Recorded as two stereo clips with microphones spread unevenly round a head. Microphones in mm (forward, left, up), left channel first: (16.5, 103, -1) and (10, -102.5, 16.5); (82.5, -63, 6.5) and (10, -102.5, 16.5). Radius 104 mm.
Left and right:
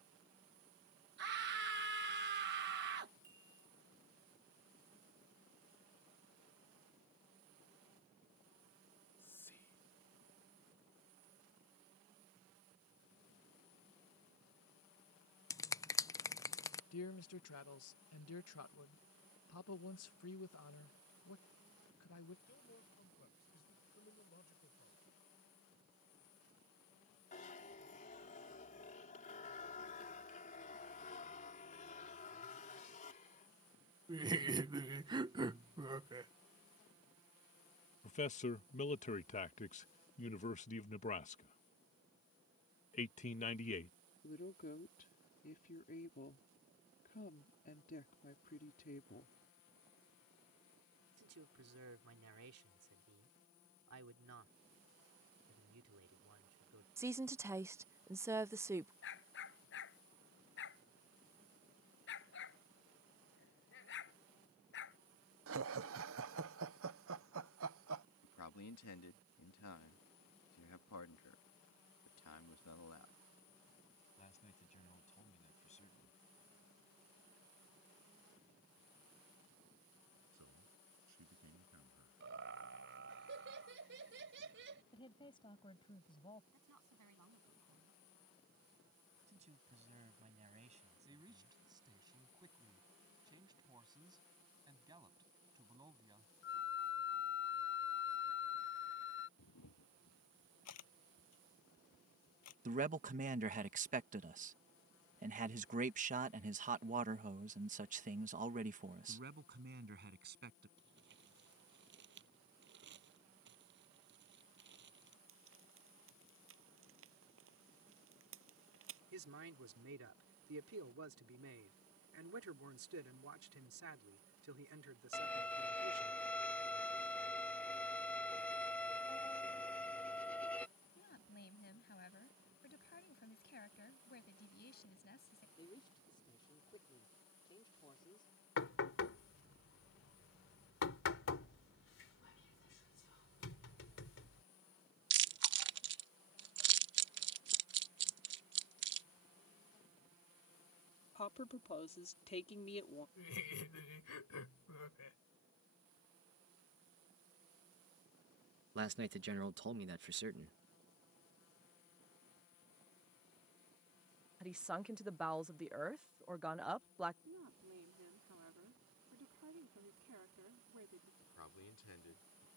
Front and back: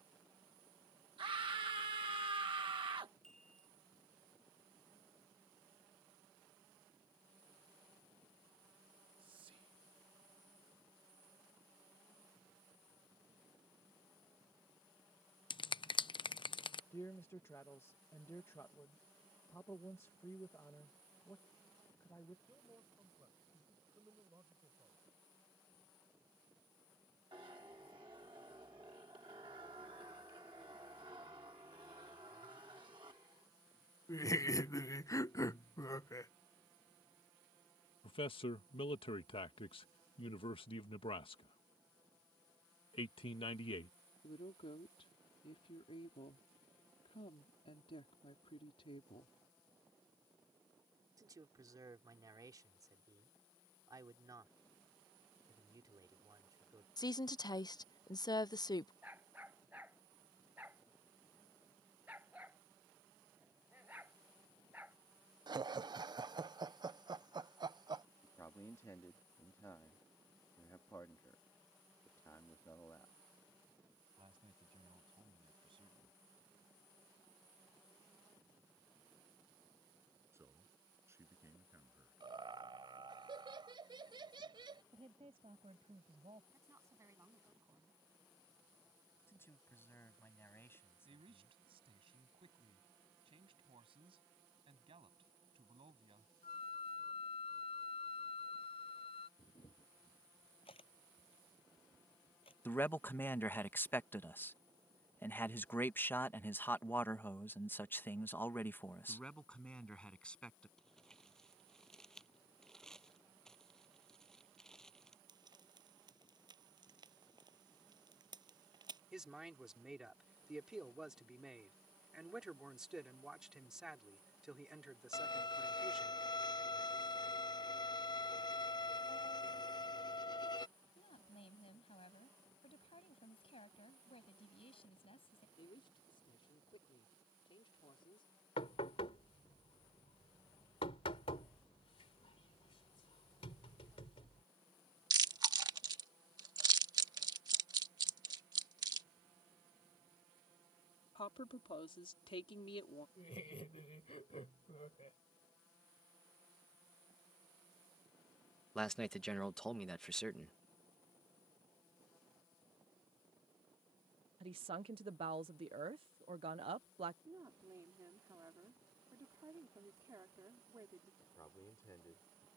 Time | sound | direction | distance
1.2 | a scream | 135° right | ?
3.2 | a chime | 55° right | ?
9.2 | whispering | 170° left | ?
15.5 | a finger snap | 15° left | ?
16.9 | a man speaking | 105° left | ?
22.5 | a man speaking | 140° left | ?
27.3 | a zipper | 145° left | ?
34.1 | laughter | 25° right | ?
38.0 | a man speaking | 30° left | ?
44.2 | a woman speaking | 40° left | ?
51.2 | a man speaking | 110° right | ?
57.0 | a woman speaking | 15° right | ?
59.0 | a dog barking | 125° left | ?
65.5 | laughter | 120° right | ?
68.2 | a man speaking | 105° left | ?
74.2 | a man speaking | 150° left | ?
80.3 | a man speaking | 95° right | ?
82.2 | laughter | 130° right | ?
84.9 | a woman speaking | 160° left | ?
86.5 | a woman speaking | 100° right | ?
89.3 | a man speaking | 35° right | ?
91.0 | a man speaking | 160° right | ?
96.4 | a flute | 55° left | ?
99.4 | a camera shutter | 80° left | ?
102.7 | a man speaking | 40° right | ?
109.1 | a man speaking | 50° right | ?
110.8 | crumpling | 55° right | ?
115.3 | frying | 125° right | ?
119.1 | a man speaking | 70° right | ?
125.1 | a violin | 5° left | ?
130.9 | a woman speaking | 45° left | ?
135.6 | a man speaking | 20° left | ?
138.6 | knocking | 60° left | ?
145.1 | chewing | 125° right | ?
151.2 | a woman speaking | 25° left | ?
153.2 | laughter | 80° left | ?
158.8 | a man speaking | 55° right | ?
164.4 | a woman speaking | 175° right | ?
167.2 | a woman speaking | 105° right | ?
171.2 | a man speaking | 105° left | ?